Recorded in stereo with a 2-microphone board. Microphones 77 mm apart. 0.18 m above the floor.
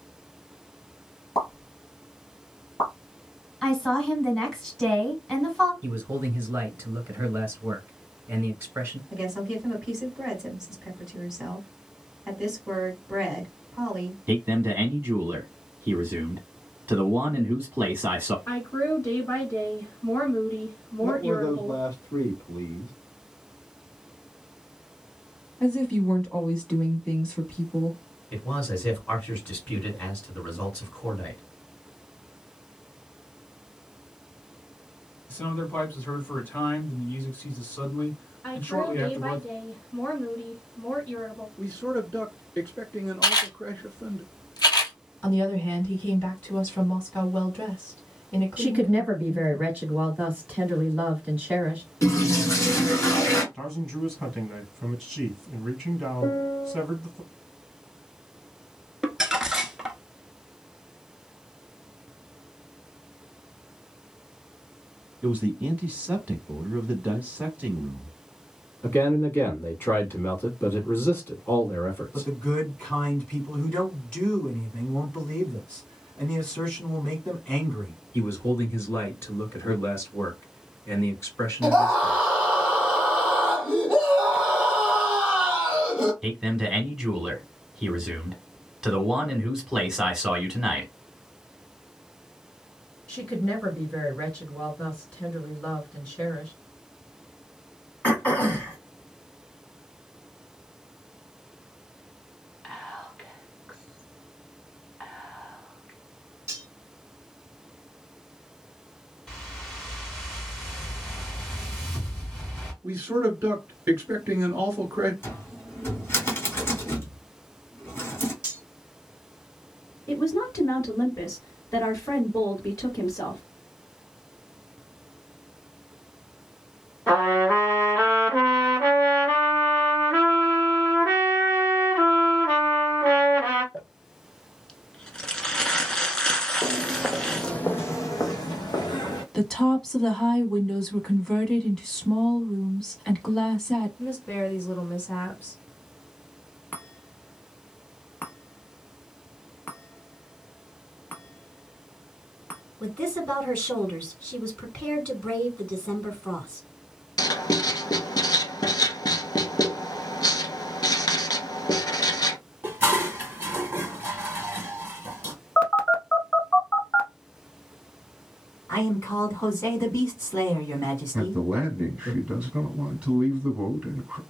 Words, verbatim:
I saw him the next day, and the fall. He was holding his light to look at her last work, and the expression. I guess I'll give him a piece of bread, said Missus Pepper to herself. At this word, bread, Polly. Take them to any jeweler, he resumed, to the one in whose place I saw. I grew day by day, more moody, more what irritable. What were those last three, please? As if you weren't always doing things for people. It was as if Archers disputed as to the results of cordite. The sound of their pipes is heard for a time, then the music ceases suddenly. I and shortly day by day, more moody, more irritable. We sort of ducked, expecting an awful crash of thunder. On the other hand, he came back to us from Moscow well-dressed. In a clean... She could never be very wretched while thus tenderly loved and cherished. Tarzan drew his hunting knife from its sheath and, reaching down, severed the... It was the antiseptic odor of the dissecting room. Again and again they tried to melt it, but it resisted all their efforts. But the good, kind people who don't do anything won't believe this, and the assertion will make them angry. He was holding his light to look at her last work, and the expression of his face. Take them to any jeweler, he resumed, to the one in whose place I saw you tonight. She could never be very wretched while thus tenderly loved and cherished. We sort of ducked, expecting an awful crash. It was not to Mount Olympus that our friend Bold betook himself. The tops of the high windows were converted into small rooms, and glass at... I must bear these little mishaps. With this about her shoulders, she was prepared to brave the December frost. I am called Jose the Beast Slayer, Your Majesty. At the landing, she does not want to leave the boat and...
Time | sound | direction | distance
1.4 | a pop | 55° left (ahead or behind) | 1.6 m
3.6 | a woman speaking | 5° left (ahead or behind) | 1.3 m
5.8 | a man speaking | 25° right (ahead or behind) | 1.3 m
9.1 | a woman speaking | 5° right (ahead or behind) | 1.6 m
14.3 | a man speaking | 25° right (ahead or behind) | 1.2 m
18.5 | a woman speaking | 30° left (ahead or behind) | 1.7 m
21.0 | a man speaking | 40° left (ahead or behind) | 1.4 m
25.6 | a woman speaking | 10° left (ahead or behind) | 1.0 m
28.3 | a man speaking | 25° left (ahead or behind) | 1.9 m
35.3 | a man speaking | 25° left (ahead or behind) | 1.3 m
38.4 | a woman speaking | 25° left (ahead or behind) | 2.0 m
41.6 | a man speaking | 15° left (ahead or behind) | 1.7 m
43.2 | a camera shutter | 65° left (ahead or behind) | 0.9 m
45.2 | a woman speaking | 20° left (ahead or behind) | 2 m
48.6 | a woman speaking | 20° right (ahead or behind) | 1.5 m
52.0 | a toilet flushing | 40° left (ahead or behind) | 1.3 m
53.5 | a man speaking | 5° left (ahead or behind) | 1.6 m
56.2 | a piano | 75° left (ahead or behind) | 1.2 m
59.0 | crumpling | 5° right (ahead or behind) | 0.5 m
65.2 | a man speaking | 20° right (ahead or behind) | 1.0 m
68.8 | a man speaking | 25° left (ahead or behind) | 1.3 m
72.1 | a man speaking | 15° left (ahead or behind) | 1.8 m
78.1 | a man speaking | 30° left (ahead or behind) | 1.7 m
81.6 | a scream | 15° right (ahead or behind) | 1.2 m
86.2 | a man speaking | 10° right (ahead or behind) | 1.0 m
93.1 | a woman speaking | 20° left (ahead or behind) | 2 m
98.0 | throat clearing | 20° left (ahead or behind) | 1.6 m
102.6 | whispering | 15° left (ahead or behind) | 1.3 m
106.5 | cutlery clinking | 35° right (ahead or behind) | 0.9 m
109.3 | a whoosh | 5° left (ahead or behind) | 1.6 m
112.8 | a man speaking | 25° right (ahead or behind) | 1.2 m
115.2 | a cupboard door | 30° left (ahead or behind) | 1.8 m
118.4 | cutlery clinking | 20° right (ahead or behind) | 1.1 m
120.1 | a woman speaking | 40° left (ahead or behind) | 1.4 m
127.1 | a trumpet | 20° left (ahead or behind) | 1.7 m
133.7 | crumpling | 10° left (ahead or behind) | 0.6 m
136.6 | footsteps | 30° right (ahead or behind) | 0.7 m
139.3 | a woman speaking | 5° left (ahead or behind) | 1.0 m
144.0 | a woman speaking | 20° left (ahead or behind) | 2 m
146.7 | a chime | 25° left (ahead or behind) | 0.9 m
152.8 | a woman speaking | 15° left (ahead or behind) | 2 m
157.2 | writing | 60° left (ahead or behind) | 0.5 m
162.6 | dishes clattering | 25° right (ahead or behind) | 1.0 m
165.6 | a phone buzzing | 15° left (ahead or behind) | 0.6 m
168.7 | a man speaking | 30° left (ahead or behind) | 1.9 m
171.1 | a man speaking | 10° right (ahead or behind) | 1.4 m